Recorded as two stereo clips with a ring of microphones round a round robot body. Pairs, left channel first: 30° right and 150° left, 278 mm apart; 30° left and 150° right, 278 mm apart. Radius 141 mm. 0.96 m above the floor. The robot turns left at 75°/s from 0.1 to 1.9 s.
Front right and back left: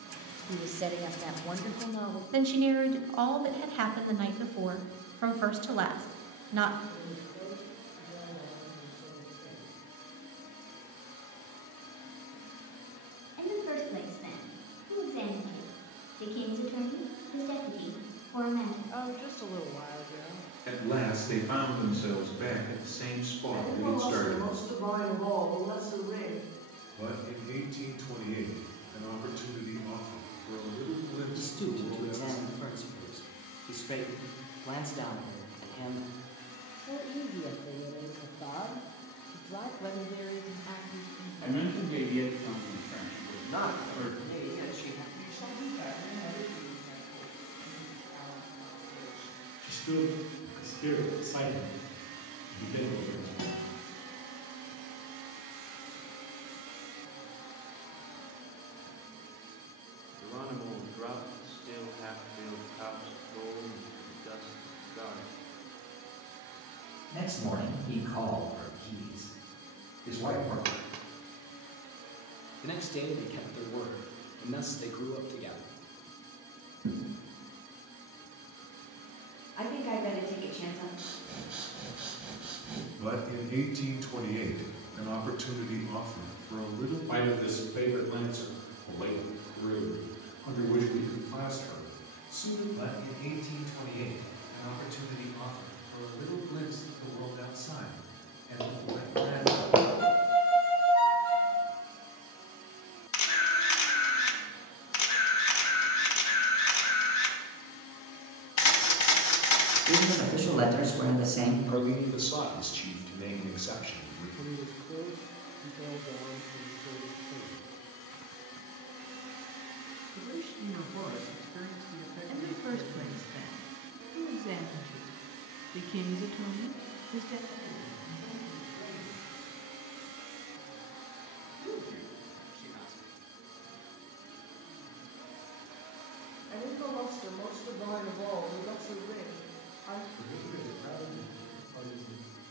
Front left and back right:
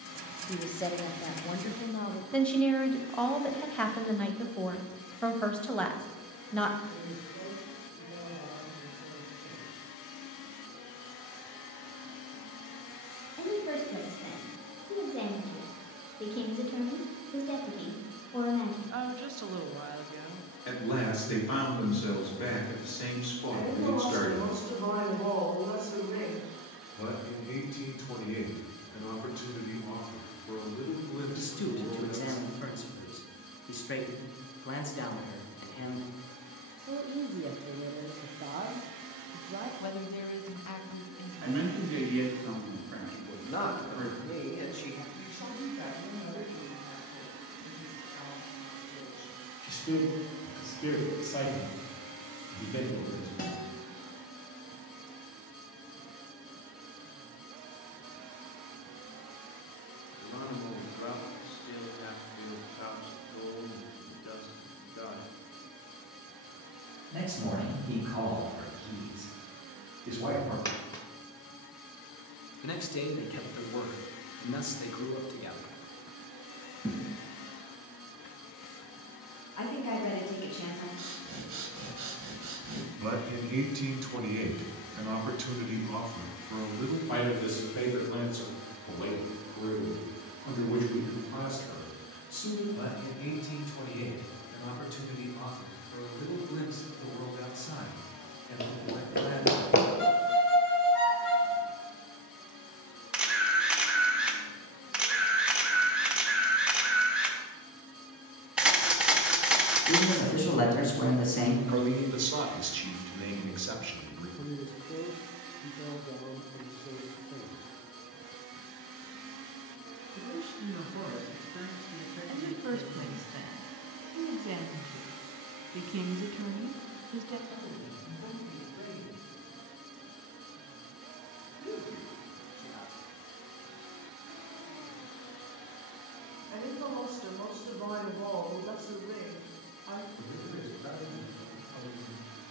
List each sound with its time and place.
0.5 s a woman speaking: 125° left, 0.6 m; by 2.2 s 20° left, 0.6 m
2.3 s a woman speaking: 115° left, 0.8 m
6.9 s a man speaking: 85° right, 3 m
13.4 s a woman speaking: 40° right, 1.1 m
18.9 s a woman speaking: 110° right, 0.6 m
20.6 s a man speaking: 30° left, 3 m
23.5 s a woman speaking: 100° right, 3.5 m
26.9 s a man speaking: 45° left, 2.5 m
31.4 s a man speaking: 30° left, 1.0 m
36.8 s a man speaking: 100° right, 0.5 m
39.8 s a woman speaking: 45° left, 0.9 m
41.4 s a man speaking: 105° right, 1.5 m
43.1 s a man speaking: 35° right, 1.3 m
45.1 s a woman speaking: 40° left, 3 m
49.6 s a man speaking: 45° right, 1.8 m
53.4 s a guitar: 30° right, 1.3 m
60.2 s a man speaking: 65° left, 0.8 m
67.1 s a man speaking: 70° right, 2.5 m
70.7 s a dropped coin: 100° left, 0.9 m
72.6 s a man speaking: 30° left, 1.0 m
76.8 s a thud: 120° left, 1.0 m
79.6 s a woman speaking: 35° left, 1.2 m
81.0 s breathing: 125° right, 1.1 m
83.0 s a man speaking: 120° right, 1.6 m
87.1 s a man speaking: 15° right, 2.5 m
92.7 s a man speaking: 20° right, 2 m
98.6 s running footsteps: 20° left, 1.0 m; by 99.9 s 70° left, 1.3 m
100.0 s a violin: straight ahead, 3.5 m
103.1 s a camera shutter: 65° right, 0.6 m
109.9 s a man speaking: 90° left, 1.9 m
111.7 s a man speaking: 100° right, 1.3 m
114.4 s a man speaking: 65° left, 0.8 m
120.2 s a man speaking: 175° left, 0.8 m
122.3 s a woman speaking: 170° right, 0.7 m
127.5 s a man speaking: straight ahead, 3 m
131.6 s a man speaking: 110° left, 1.0 m
136.5 s a woman speaking: 115° right, 1.0 m
140.2 s a man speaking: 10° left, 2 m